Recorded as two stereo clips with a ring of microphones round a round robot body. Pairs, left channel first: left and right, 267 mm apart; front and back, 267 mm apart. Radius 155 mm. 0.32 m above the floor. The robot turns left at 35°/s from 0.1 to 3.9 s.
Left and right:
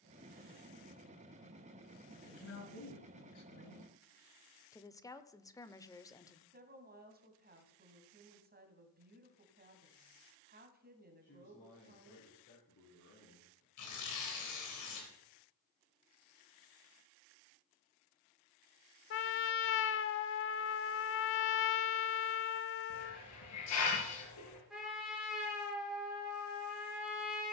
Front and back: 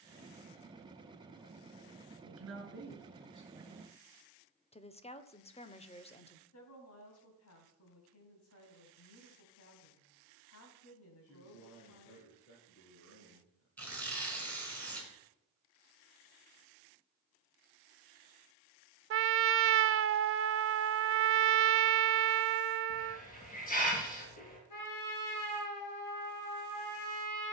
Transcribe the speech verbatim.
Lovely, he exclaimed. To the scouts and skirmishers and to Several miles were passed when they came in sight of a beautiful cabin, half hidden in a She was grove of lying quite pine. respectably arranged.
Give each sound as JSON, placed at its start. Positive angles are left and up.
{"t": 2.2, "sound": "a man speaking", "azimuth_deg": 145, "distance_m": 5.0}
{"t": 4.7, "sound": "a woman speaking", "azimuth_deg": 30, "distance_m": 0.9}
{"t": 6.5, "sound": "a woman speaking", "azimuth_deg": -35, "distance_m": 2.5}
{"t": 11.2, "sound": "a man speaking", "azimuth_deg": 40, "distance_m": 5.0}
{"t": 13.8, "sound": "tearing paper", "azimuth_deg": 85, "distance_m": 4.0}
{"t": 19.1, "sound": "a trumpet", "azimuth_deg": 135, "distance_m": 0.5}
{"t": 22.9, "sound": "a hiss", "azimuth_deg": 60, "distance_m": 4.0}
{"t": 24.7, "sound": "a trumpet", "azimuth_deg": 0, "distance_m": 4.0}